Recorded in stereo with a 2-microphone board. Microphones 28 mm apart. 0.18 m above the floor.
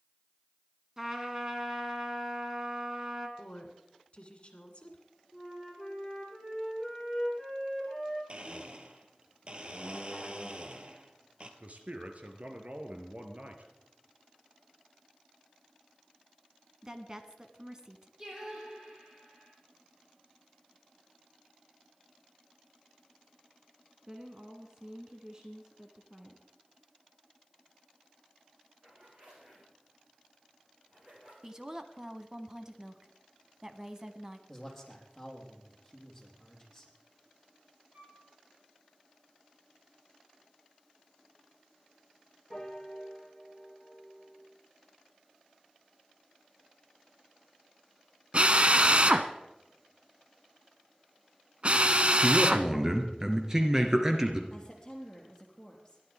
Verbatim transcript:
Or did you chance it? The spirits have done it all in one night. Then Beth slipped from her seat. Setting all same traditions but defiant. Beat all up well with one pint of milk. Let raise overnight. Because what's that foul one with cubes and barges? He left London, and the Kingmaker entered the... By September, it was a corpse.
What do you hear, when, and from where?
1.0 s a trumpet: 15° right (ahead or behind), 2.0 m
3.4 s a woman speaking: 45° left (ahead or behind), 2 m
5.3 s a flute: 5° left (ahead or behind), 9 m
8.3 s a blender: 40° right (ahead or behind), 1.6 m
11.6 s a man speaking: 60° right (ahead or behind), 2.5 m
16.8 s a woman speaking: 25° right (ahead or behind), 1.5 m
18.2 s singing: 25° right (ahead or behind), 5 m
24.1 s a woman speaking: 25° right (ahead or behind), 1.5 m
28.8 s a zipper: 40° right (ahead or behind), 6.5 m
31.4 s a woman speaking: 20° right (ahead or behind), 1.1 m
34.5 s a man speaking: 5° left (ahead or behind), 5 m
37.9 s a flute: 70° right (ahead or behind), 2.5 m
42.5 s a piano: 10° left (ahead or behind), 2.5 m
48.3 s a drill: 45° right (ahead or behind), 0.9 m
52.2 s a man speaking: 20° right (ahead or behind), 2.5 m
54.5 s a woman speaking: 10° left (ahead or behind), 3 m